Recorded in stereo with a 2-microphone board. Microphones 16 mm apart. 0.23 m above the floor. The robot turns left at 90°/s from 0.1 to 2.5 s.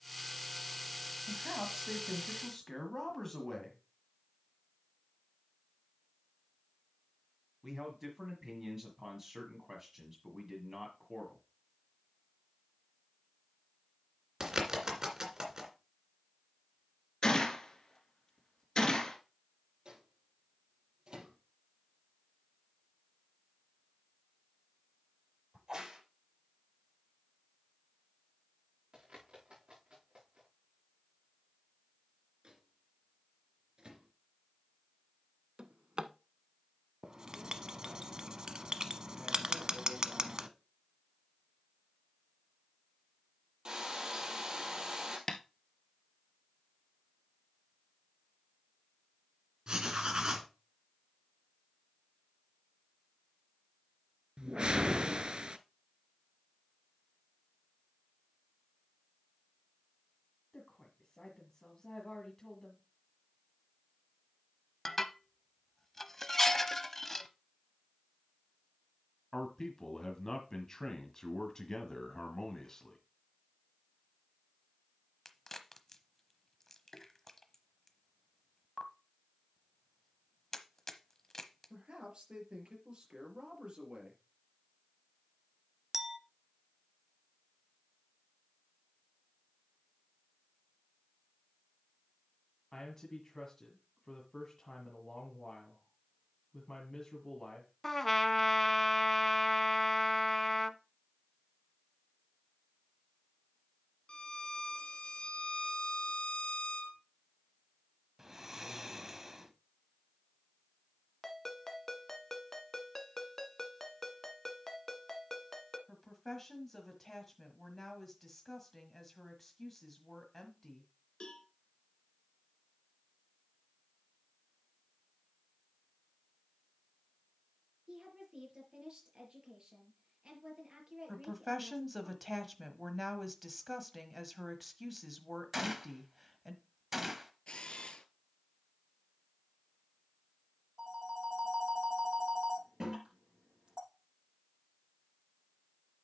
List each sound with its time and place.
1.3 s a man speaking: 95° right, 1.6 m; by 3.8 s 155° left, 1.6 m
7.6 s a man speaking: 20° right (ahead or behind), 1.6 m
14.4 s a bird: 35° right (ahead or behind), 2.5 m
17.2 s a gunshot: 50° left (ahead or behind), 2.5 m
19.9 s a microwave: 60° right (ahead or behind), 5 m
25.5 s a crack: 45° right (ahead or behind), 4.5 m
28.9 s a bird: 75° right (ahead or behind), 5 m
32.4 s a microwave: 50° right (ahead or behind), 3 m
35.6 s a drawer: 60° right (ahead or behind), 0.6 m
37.0 s writing: 45° right (ahead or behind), 0.7 m
43.6 s frying: 50° right (ahead or behind), 3 m
45.3 s tapping: 20° left (ahead or behind), 1.0 m
49.7 s writing: 55° right (ahead or behind), 3 m
54.4 s a whoosh: 65° right (ahead or behind), 0.6 m
60.5 s a woman speaking: 35° left (ahead or behind), 1.7 m
64.8 s dishes clattering: 20° left (ahead or behind), 0.7 m
69.3 s a man speaking: 30° left (ahead or behind), 1.4 m
75.2 s a crack: 25° left (ahead or behind), 1.0 m
81.7 s a man speaking: 70° right (ahead or behind), 4 m
85.9 s a clink: 20° right (ahead or behind), 0.7 m
92.7 s a man speaking: 30° left (ahead or behind), 1.8 m
97.8 s a trumpet: 15° left (ahead or behind), 0.5 m
104.1 s a violin: 70° left (ahead or behind), 0.7 m
108.2 s snoring: 25° right (ahead or behind), 1.0 m
111.2 s a ringtone: 20° left (ahead or behind), 1.0 m
115.9 s a woman speaking: 15° left (ahead or behind), 1.5 m
121.2 s a cowbell: 65° left (ahead or behind), 1.6 m
127.9 s a woman speaking: 55° right (ahead or behind), 5 m
131.1 s a woman speaking: 5° right (ahead or behind), 1.2 m
135.5 s a gunshot: 15° right (ahead or behind), 1.2 m
137.5 s a camera shutter: 80° left, 0.9 m
140.8 s a phone ringing: 75° right (ahead or behind), 5 m
142.8 s a toilet flushing: 40° right (ahead or behind), 4.5 m